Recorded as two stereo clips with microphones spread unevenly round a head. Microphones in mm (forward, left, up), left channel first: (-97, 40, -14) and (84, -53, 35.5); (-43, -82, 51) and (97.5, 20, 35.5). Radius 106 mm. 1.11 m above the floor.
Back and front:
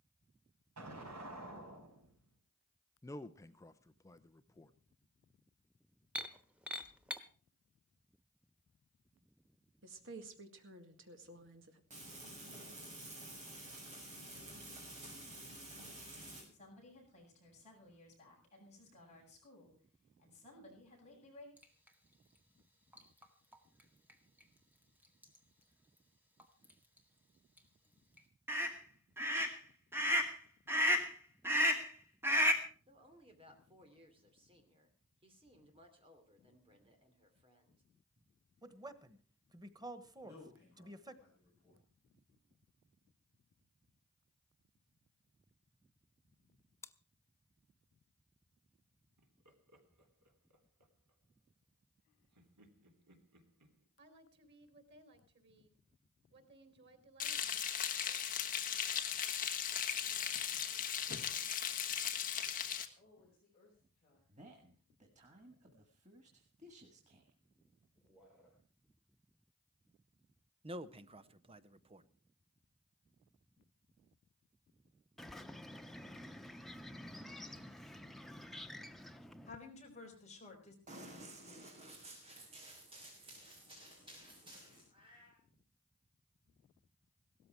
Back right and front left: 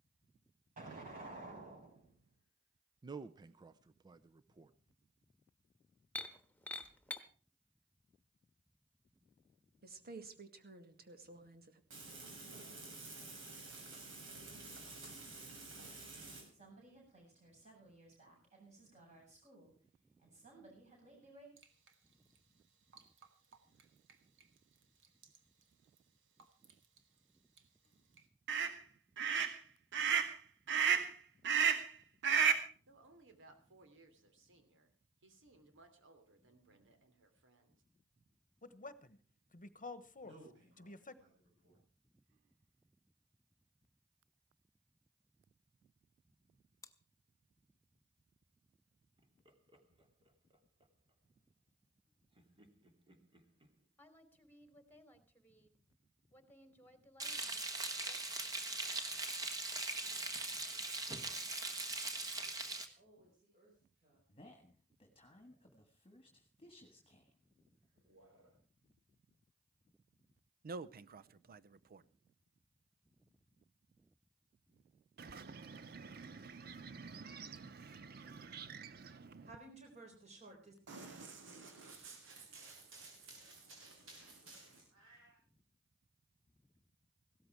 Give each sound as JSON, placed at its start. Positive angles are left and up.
{"t": 0.8, "sound": "an explosion", "azimuth_deg": -5, "distance_m": 6.0}
{"t": 3.0, "sound": "a man speaking", "azimuth_deg": 95, "distance_m": 0.5}
{"t": 6.2, "sound": "breaking glass", "azimuth_deg": -80, "distance_m": 0.8}
{"t": 9.8, "sound": "a woman speaking", "azimuth_deg": 10, "distance_m": 2.0}
{"t": 11.9, "sound": "frying", "azimuth_deg": 30, "distance_m": 6.5}
{"t": 16.5, "sound": "a woman speaking", "azimuth_deg": 95, "distance_m": 8.0}
{"t": 21.6, "sound": "dripping", "azimuth_deg": 55, "distance_m": 1.8}
{"t": 28.5, "sound": "a scream", "azimuth_deg": 55, "distance_m": 1.2}
{"t": 32.9, "sound": "a woman speaking", "azimuth_deg": 40, "distance_m": 3.0}
{"t": 38.6, "sound": "a man speaking", "azimuth_deg": -105, "distance_m": 1.2}
{"t": 40.2, "sound": "a man speaking", "azimuth_deg": 50, "distance_m": 9.0}
{"t": 46.8, "sound": "chewing", "azimuth_deg": -115, "distance_m": 0.5}
{"t": 49.2, "sound": "laughter", "azimuth_deg": -25, "distance_m": 3.0}
{"t": 54.0, "sound": "a woman speaking", "azimuth_deg": -65, "distance_m": 3.0}
{"t": 57.2, "sound": "frying", "azimuth_deg": 105, "distance_m": 1.3}
{"t": 63.0, "sound": "a woman speaking", "azimuth_deg": 90, "distance_m": 6.0}
{"t": 64.3, "sound": "a man speaking", "azimuth_deg": -85, "distance_m": 1.8}
{"t": 68.0, "sound": "a man speaking", "azimuth_deg": 60, "distance_m": 3.5}
{"t": 70.6, "sound": "a man speaking", "azimuth_deg": 45, "distance_m": 0.8}
{"t": 75.2, "sound": "a bird", "azimuth_deg": 50, "distance_m": 0.6}
{"t": 79.5, "sound": "a woman speaking", "azimuth_deg": 95, "distance_m": 4.0}
{"t": 80.9, "sound": "running footsteps", "azimuth_deg": 20, "distance_m": 2.5}
{"t": 84.9, "sound": "a cat meowing", "azimuth_deg": 40, "distance_m": 6.0}